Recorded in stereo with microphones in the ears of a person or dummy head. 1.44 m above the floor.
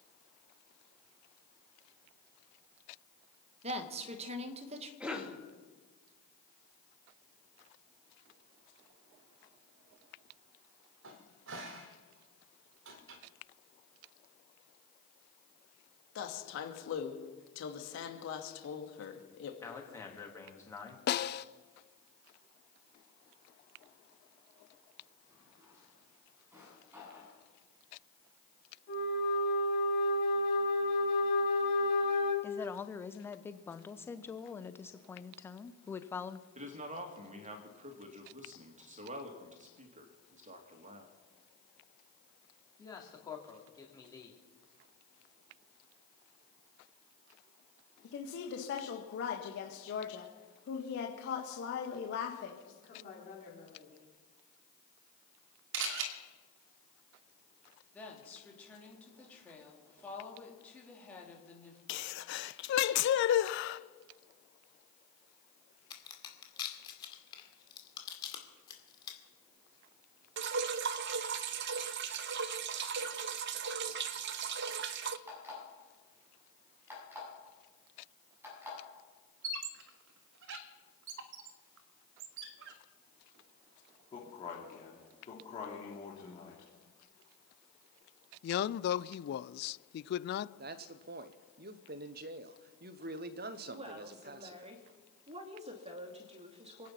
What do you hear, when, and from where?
3.6 s a woman speaking: 35° right (ahead or behind), 1.7 m
5.0 s a cough: 5° right (ahead or behind), 2.5 m
11.0 s a cupboard door: 65° right (ahead or behind), 2 m
16.1 s a woman speaking: 75° left (ahead or behind), 2 m
19.6 s a man speaking: 15° left (ahead or behind), 3 m
21.1 s a snare drum: 50° left (ahead or behind), 0.6 m
25.3 s a drawer: 15° right (ahead or behind), 6 m
28.9 s a flute: 60° left (ahead or behind), 4.5 m
32.4 s a woman speaking: 15° left (ahead or behind), 0.8 m
36.5 s a man speaking: 40° right (ahead or behind), 2 m
42.8 s a man speaking: 20° left (ahead or behind), 3 m
48.0 s a woman speaking: 65° left (ahead or behind), 1.6 m
52.7 s a woman speaking: 45° left (ahead or behind), 4.5 m
55.7 s a camera shutter: 70° right (ahead or behind), 2.5 m
57.9 s a woman speaking: 10° left (ahead or behind), 3 m
61.9 s a sneeze: 65° left (ahead or behind), 0.8 m
65.9 s a crack: 25° left (ahead or behind), 2 m
70.4 s dripping: 60° right (ahead or behind), 0.6 m
75.3 s an alarm clock: 15° right (ahead or behind), 8 m
79.4 s a squeak: 65° right (ahead or behind), 1.4 m
84.1 s a man speaking: 30° left (ahead or behind), 3 m
88.4 s a man speaking: 60° left (ahead or behind), 0.5 m
90.6 s a man speaking: 50° right (ahead or behind), 0.8 m
93.7 s a woman speaking: 30° right (ahead or behind), 2.5 m